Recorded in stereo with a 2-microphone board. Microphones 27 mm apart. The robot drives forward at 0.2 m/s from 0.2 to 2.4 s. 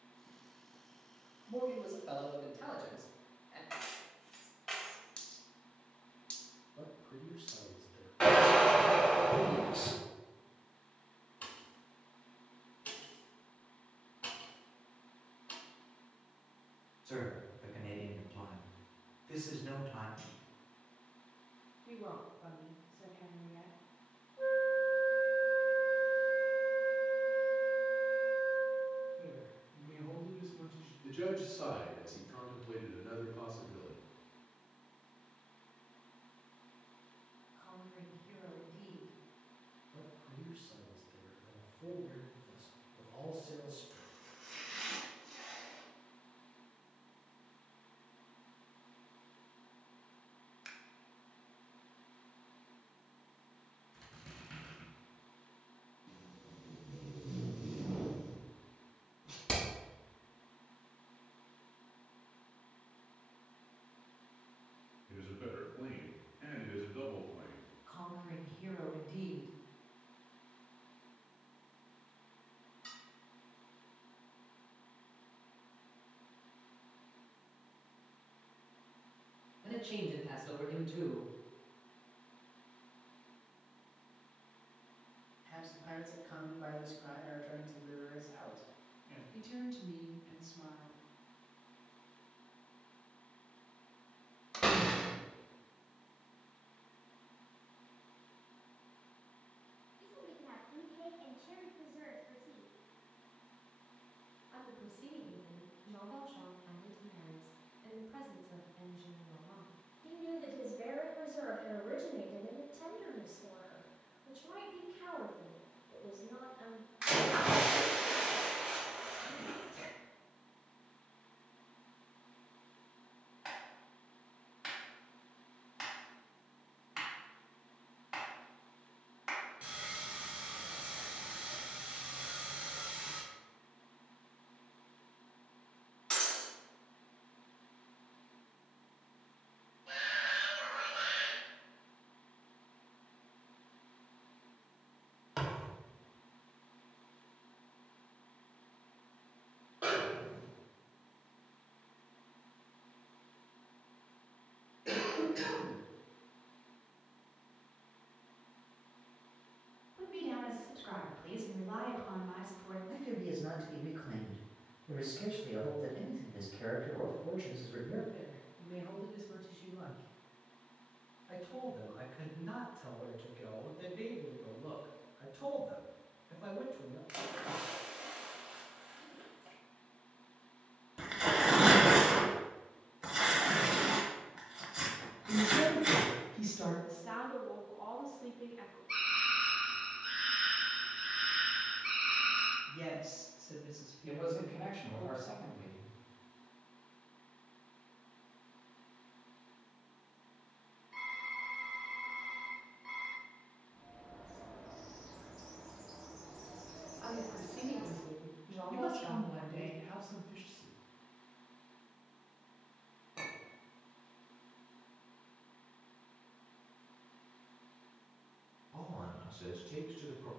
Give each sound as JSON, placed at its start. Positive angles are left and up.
{"t": 1.5, "sound": "a man speaking", "side_deg": 15, "distance_m": 0.9}
{"t": 3.7, "sound": "keys jangling", "side_deg": 10, "distance_m": 0.6}
{"t": 5.2, "sound": "a dropped coin", "side_deg": 35, "distance_m": 0.5}
{"t": 6.8, "sound": "a man speaking", "side_deg": -20, "distance_m": 1.2}
{"t": 8.2, "sound": "a drill", "side_deg": 20, "distance_m": 1.4}
{"t": 11.4, "sound": "a pop", "side_deg": 70, "distance_m": 0.5}
{"t": 17.1, "sound": "a man speaking", "side_deg": 5, "distance_m": 1.7}
{"t": 20.2, "sound": "a clunk", "side_deg": 10, "distance_m": 1.9}
{"t": 21.9, "sound": "a woman speaking", "side_deg": 30, "distance_m": 1.4}
{"t": 24.4, "sound": "a flute", "side_deg": 10, "distance_m": 0.9}
{"t": 29.2, "sound": "a man speaking", "side_deg": -30, "distance_m": 1.3}
{"t": 31.0, "sound": "a man speaking", "side_deg": 10, "distance_m": 1.3}
{"t": 37.5, "sound": "a woman speaking", "side_deg": -30, "distance_m": 2.0}
{"t": 39.9, "sound": "a man speaking", "side_deg": -55, "distance_m": 1.5}
{"t": 43.9, "sound": "chopping", "side_deg": 5, "distance_m": 1.2}
{"t": 50.6, "sound": "scissors", "side_deg": -10, "distance_m": 0.5}
{"t": 53.9, "sound": "a squeak", "side_deg": 15, "distance_m": 1.8}
{"t": 56.1, "sound": "tape being pulled", "side_deg": -20, "distance_m": 0.7}
{"t": 59.5, "sound": "hammering", "side_deg": 25, "distance_m": 0.8}
{"t": 65.1, "sound": "a man speaking", "side_deg": -30, "distance_m": 1.4}
{"t": 67.9, "sound": "a woman speaking", "side_deg": -30, "distance_m": 1.3}
{"t": 72.8, "sound": "dishes clattering", "side_deg": 40, "distance_m": 0.8}
{"t": 79.6, "sound": "a man speaking", "side_deg": -15, "distance_m": 1.6}
{"t": 85.5, "sound": "a man speaking", "side_deg": -35, "distance_m": 1.2}
{"t": 89.3, "sound": "a woman speaking", "side_deg": -5, "distance_m": 2.0}
{"t": 94.5, "sound": "a door slam", "side_deg": 20, "distance_m": 0.6}
{"t": 100.0, "sound": "a woman speaking", "side_deg": -45, "distance_m": 1.7}
{"t": 104.5, "sound": "a woman speaking", "side_deg": -5, "distance_m": 1.0}
{"t": 110.0, "sound": "a woman speaking", "side_deg": -40, "distance_m": 1.8}
{"t": 117.0, "sound": "a splash", "side_deg": -35, "distance_m": 2.0}
{"t": 123.5, "sound": "a clap", "side_deg": -15, "distance_m": 1.3}
{"t": 129.6, "sound": "sawing", "side_deg": -65, "distance_m": 1.2}
{"t": 136.1, "sound": "breaking glass", "side_deg": 25, "distance_m": 1.3}
{"t": 139.9, "sound": "a shout", "side_deg": -10, "distance_m": 1.9}
{"t": 145.4, "sound": "a thud", "side_deg": -10, "distance_m": 0.8}
{"t": 149.8, "sound": "a snare drum", "side_deg": -70, "distance_m": 1.1}
{"t": 154.8, "sound": "a cough", "side_deg": 5, "distance_m": 1.3}
{"t": 160.0, "sound": "a woman speaking", "side_deg": -35, "distance_m": 1.9}
{"t": 162.9, "sound": "a man speaking", "side_deg": -30, "distance_m": 1.1}
{"t": 168.1, "sound": "a man speaking", "side_deg": 20, "distance_m": 1.0}
{"t": 171.3, "sound": "a man speaking", "side_deg": -25, "distance_m": 1.9}
{"t": 177.1, "sound": "a splash", "side_deg": -45, "distance_m": 0.6}
{"t": 181.0, "sound": "tearing paper", "side_deg": -25, "distance_m": 0.6}
{"t": 185.3, "sound": "a woman speaking", "side_deg": 20, "distance_m": 1.4}
{"t": 186.8, "sound": "a woman speaking", "side_deg": 15, "distance_m": 1.7}
{"t": 188.9, "sound": "a scream", "side_deg": -35, "distance_m": 1.2}
{"t": 192.7, "sound": "a woman speaking", "side_deg": -20, "distance_m": 1.6}
{"t": 194.1, "sound": "a man speaking", "side_deg": 15, "distance_m": 1.6}
{"t": 200.9, "sound": "typing on a keyboard", "side_deg": -5, "distance_m": 0.7}
{"t": 203.7, "sound": "a bird", "side_deg": -10, "distance_m": 1.7}
{"t": 207.0, "sound": "a woman speaking", "side_deg": -25, "distance_m": 1.0}
{"t": 208.7, "sound": "a woman speaking", "side_deg": -20, "distance_m": 1.1}
{"t": 213.2, "sound": "a clink", "side_deg": -25, "distance_m": 0.7}
{"t": 218.7, "sound": "a man speaking", "side_deg": -35, "distance_m": 1.5}